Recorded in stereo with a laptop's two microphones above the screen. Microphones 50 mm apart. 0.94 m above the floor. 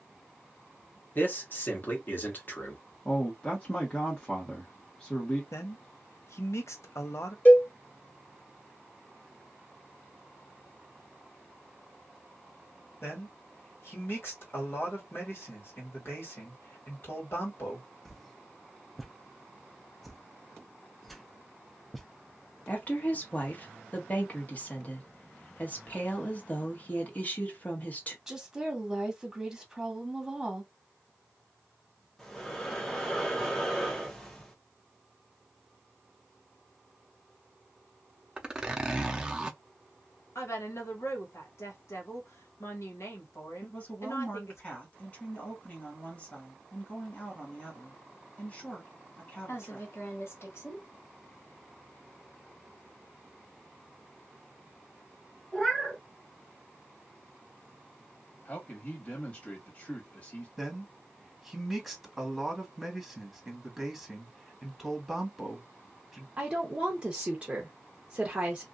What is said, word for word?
This simply isn't true. Oh, that's my godfather, Sir Lee. Then he mixed a lot of... Then he mixed a lot of medicines in the basin and told Bampo. After his wife, the banker descended, as pale as though he had issued from his tomb. Just there lies the greatest problem of all. I've had another row with that deaf devil, my new name for him. It was a well-marked path entering the opening on one side and going out on the other. In short, a cattle How's the vicar and Miss Dixon? How can he demonstrate the truth as he... Then he mixed a lot of medicines in the basin and told Bampo to... I don't want a suitor, said Hyacinth.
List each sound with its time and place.
1.1 s a man speaking: 40° left (ahead or behind), 1.0 m
3.0 s a man speaking: 20° left (ahead or behind), 1.2 m
5.5 s a man speaking: 70° left (ahead or behind), 0.7 m
7.5 s a cowbell: 40° left (ahead or behind), 1.3 m
13.0 s a man speaking: 55° left (ahead or behind), 1.7 m
18.1 s a whoosh: centre (ahead or behind), 0.5 m
22.7 s a woman speaking: 35° left (ahead or behind), 1.2 m
28.3 s a woman speaking: 10° right (ahead or behind), 1.4 m
32.2 s breathing: 10° left (ahead or behind), 0.7 m
38.4 s a zipper: 15° right (ahead or behind), 0.6 m
40.4 s a woman speaking: 70° left (ahead or behind), 1.3 m
43.6 s a woman speaking: 30° left (ahead or behind), 1.5 m
49.5 s a woman speaking: 60° left (ahead or behind), 1.6 m
55.5 s a cat meowing: 10° left (ahead or behind), 0.9 m
58.5 s a man speaking: 30° left (ahead or behind), 1.4 m
60.6 s a man speaking: 5° right (ahead or behind), 1.7 m
66.4 s a woman speaking: 20° right (ahead or behind), 0.6 m